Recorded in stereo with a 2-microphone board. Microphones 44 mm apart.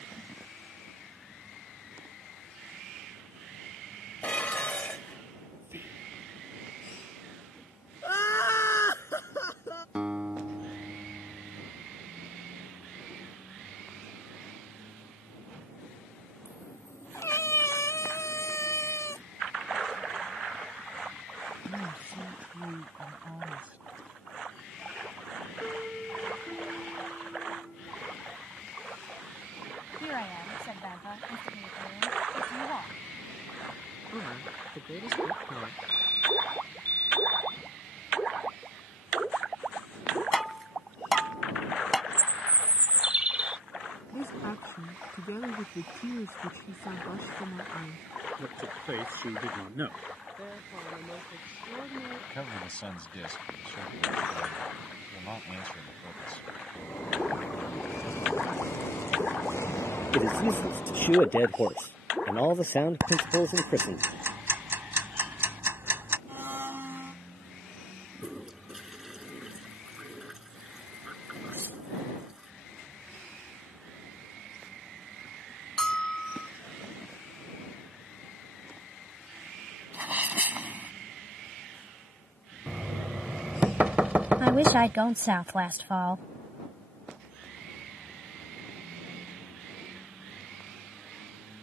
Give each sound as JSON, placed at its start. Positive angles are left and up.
{"t": 4.2, "sound": "dishes clattering", "side_deg": 35}
{"t": 5.6, "sound": "whispering", "side_deg": -55}
{"t": 8.0, "sound": "crying", "side_deg": 70}
{"t": 9.9, "sound": "a guitar", "side_deg": -25}
{"t": 16.4, "sound": "a cat meowing", "side_deg": 85}
{"t": 21.7, "sound": "a woman speaking", "side_deg": -30}
{"t": 25.6, "sound": "a piano", "side_deg": -25}
{"t": 30.0, "sound": "a woman speaking", "side_deg": 55}
{"t": 34.1, "sound": "a man speaking", "side_deg": 10}
{"t": 35.9, "sound": "a fire alarm", "side_deg": 40}
{"t": 40.3, "sound": "tapping", "side_deg": 5}
{"t": 42.1, "sound": "a bird", "side_deg": -25}
{"t": 44.1, "sound": "a woman speaking", "side_deg": 65}
{"t": 48.4, "sound": "a man speaking", "side_deg": -50}
{"t": 50.4, "sound": "a woman speaking", "side_deg": -25}
{"t": 52.3, "sound": "a man speaking", "side_deg": 25}
{"t": 56.8, "sound": "a zipper", "side_deg": 70}
{"t": 60.1, "sound": "a man speaking", "side_deg": 45}
{"t": 63.0, "sound": "ticking", "side_deg": -55}
{"t": 66.3, "sound": "a blender", "side_deg": -50}
{"t": 68.2, "sound": "a toilet flushing", "side_deg": -10}
{"t": 71.5, "sound": "cutlery clinking", "side_deg": -50}
{"t": 75.8, "sound": "a bell", "side_deg": 15}
{"t": 79.9, "sound": "a sneeze", "side_deg": -40}
{"t": 82.7, "sound": "knocking", "side_deg": -35}
{"t": 84.4, "sound": "a woman speaking", "side_deg": -45}